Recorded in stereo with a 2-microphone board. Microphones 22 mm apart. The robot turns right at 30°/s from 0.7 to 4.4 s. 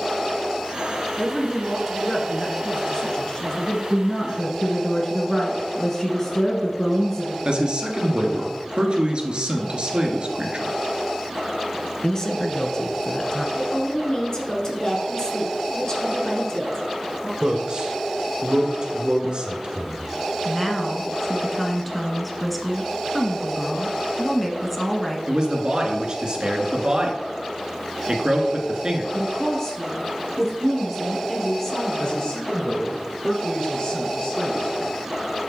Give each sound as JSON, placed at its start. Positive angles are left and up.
{"t": 1.2, "sound": "a man speaking", "azimuth_deg": 15, "distance_m": 1.9}
{"t": 3.9, "sound": "a woman speaking", "side_deg": 15, "distance_m": 1.5}
{"t": 7.5, "sound": "a man speaking", "side_deg": -45, "distance_m": 1.6}
{"t": 12.0, "sound": "a man speaking", "side_deg": 30, "distance_m": 1.2}
{"t": 13.6, "sound": "a woman speaking", "side_deg": 30, "distance_m": 2.0}
{"t": 17.4, "sound": "a man speaking", "side_deg": -40, "distance_m": 1.5}
{"t": 20.4, "sound": "a woman speaking", "side_deg": 5, "distance_m": 1.3}
{"t": 25.3, "sound": "a man speaking", "side_deg": -35, "distance_m": 1.7}
{"t": 29.1, "sound": "a woman speaking", "side_deg": 10, "distance_m": 3.5}
{"t": 32.0, "sound": "a man speaking", "side_deg": 40, "distance_m": 3.0}